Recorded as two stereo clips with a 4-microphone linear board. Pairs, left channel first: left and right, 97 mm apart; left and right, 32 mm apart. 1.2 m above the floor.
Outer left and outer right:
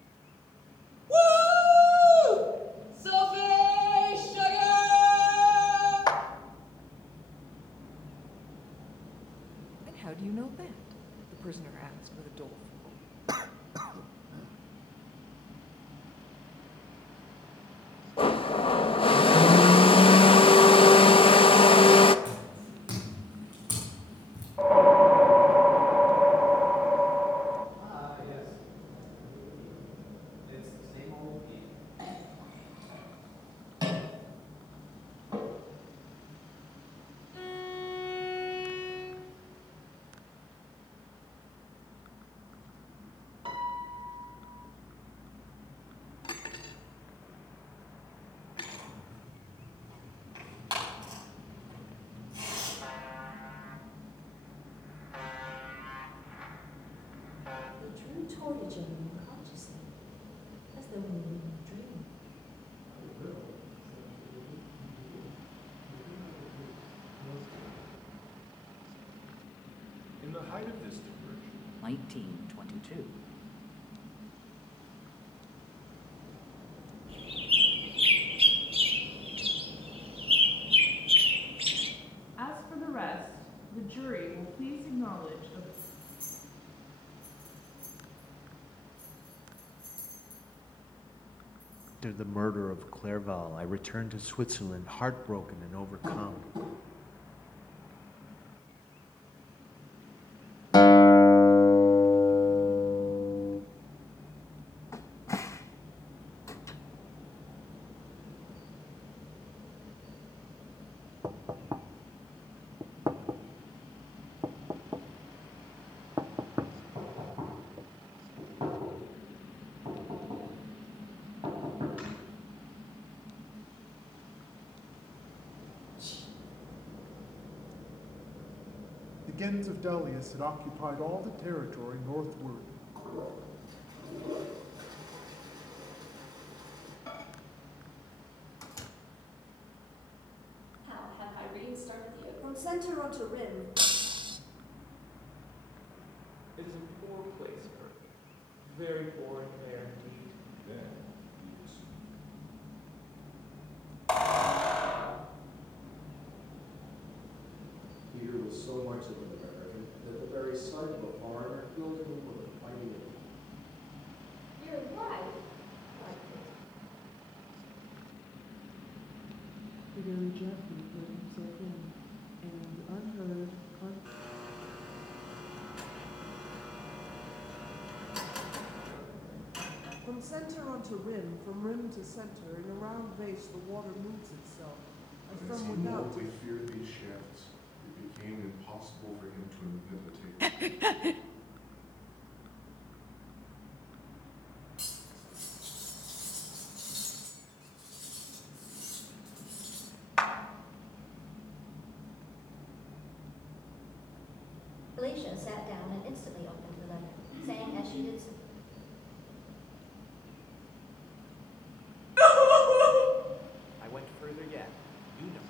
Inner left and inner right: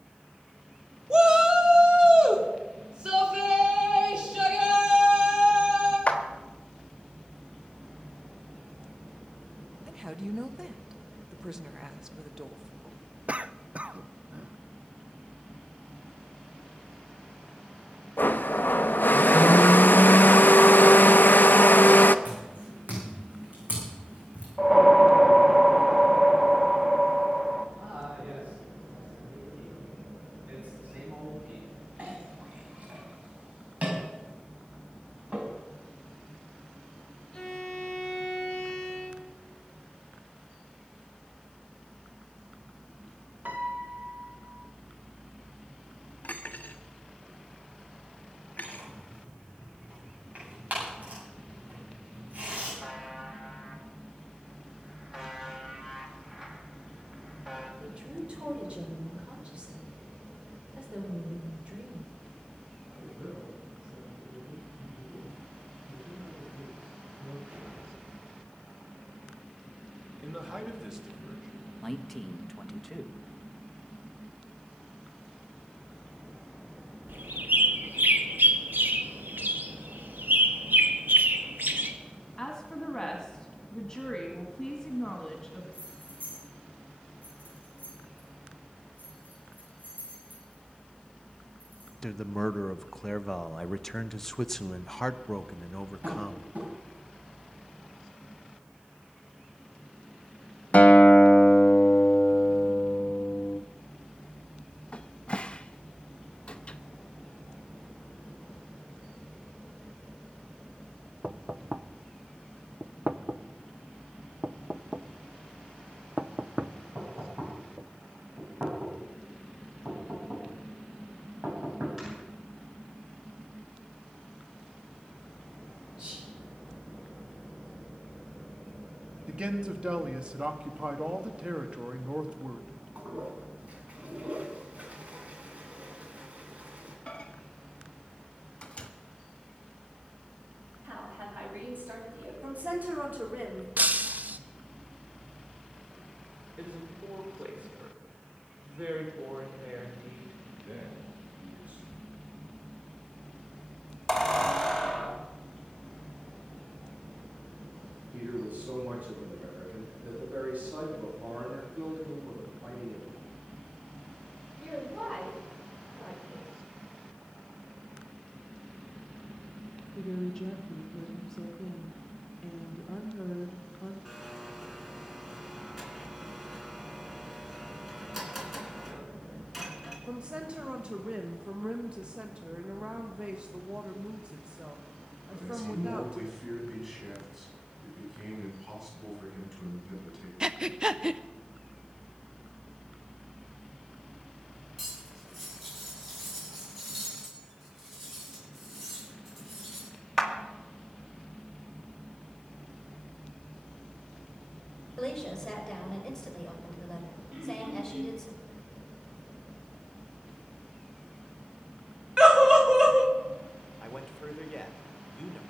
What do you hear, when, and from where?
1.1 s a shout: 25° right (ahead or behind), 1.4 m
6.1 s a clap: 45° left (ahead or behind), 1.5 m
9.9 s a woman speaking: 15° right (ahead or behind), 1.2 m
13.3 s a cough: 40° right (ahead or behind), 0.5 m
18.2 s a blender: 70° left (ahead or behind), 0.6 m
22.2 s footsteps: 55° right (ahead or behind), 6 m; by 24.5 s 45° right (ahead or behind), 5 m
24.6 s a whoosh: 10° right (ahead or behind), 1.0 m
27.8 s a man speaking: 55° right (ahead or behind), 8.5 m
32.0 s a clink: 45° right (ahead or behind), 5 m
37.3 s a violin: 20° left (ahead or behind), 1.7 m
43.5 s a piano: 65° right (ahead or behind), 1.8 m
46.2 s cutlery clinking: 60° left (ahead or behind), 1.1 m
48.6 s tearing paper: 50° right (ahead or behind), 8 m
52.8 s a buzzer: 10° right (ahead or behind), 2.5 m
57.8 s a woman speaking: 30° right (ahead or behind), 5 m
62.9 s a man speaking: 25° right (ahead or behind), 9 m
67.5 s an explosion: 50° right (ahead or behind), 6.5 m
70.2 s a man speaking: 15° right (ahead or behind), 2.5 m
71.8 s a man speaking: 5° left (ahead or behind), 1.4 m
77.1 s a bird: 80° right, 1.3 m
82.4 s a woman speaking: 20° left (ahead or behind), 1.9 m
85.7 s keys jangling: 60° right (ahead or behind), 7 m
92.0 s a man speaking: 15° left (ahead or behind), 0.7 m
96.0 s tapping: 55° right (ahead or behind), 8.5 m
100.7 s a guitar: 45° left (ahead or behind), 0.8 m
104.9 s a cupboard door: 30° left (ahead or behind), 0.6 m
111.2 s knocking: 35° right (ahead or behind), 0.5 m
117.0 s knocking: 70° right (ahead or behind), 5.5 m
122.0 s snoring: 15° right (ahead or behind), 6 m
126.0 s whispering: 30° right (ahead or behind), 8 m
129.3 s a man speaking: 35° right (ahead or behind), 1.6 m
132.9 s a toilet flushing: 45° right (ahead or behind), 2.5 m
137.1 s a microwave: 35° left (ahead or behind), 1.3 m
140.8 s a woman speaking: 75° right (ahead or behind), 7 m
142.4 s a woman speaking: 55° right (ahead or behind), 4 m
143.8 s breaking glass: 60° right (ahead or behind), 0.7 m
146.6 s a woman speaking: 45° right (ahead or behind), 4 m
150.5 s a man speaking: 50° right (ahead or behind), 2.5 m
151.9 s a squeak: 10° left (ahead or behind), 2.5 m
158.1 s a man speaking: 55° right (ahead or behind), 7 m
164.6 s a woman speaking: 10° right (ahead or behind), 5.5 m
169.9 s a woman speaking: 15° left (ahead or behind), 1.3 m
174.1 s a blender: 5° right (ahead or behind), 3 m
180.1 s a woman speaking: 35° right (ahead or behind), 1.3 m
185.3 s a man speaking: 10° right (ahead or behind), 8.5 m
190.4 s breathing: 20° right (ahead or behind), 0.6 m
194.8 s cutlery clinking: 5° right (ahead or behind), 6 m
200.2 s a clap: 5° left (ahead or behind), 2.0 m
205.0 s a woman speaking: 10° left (ahead or behind), 6 m
207.3 s throat clearing: 35° right (ahead or behind), 3.5 m
212.2 s a scream: 25° right (ahead or behind), 3 m
213.8 s a man speaking: 15° left (ahead or behind), 1.5 m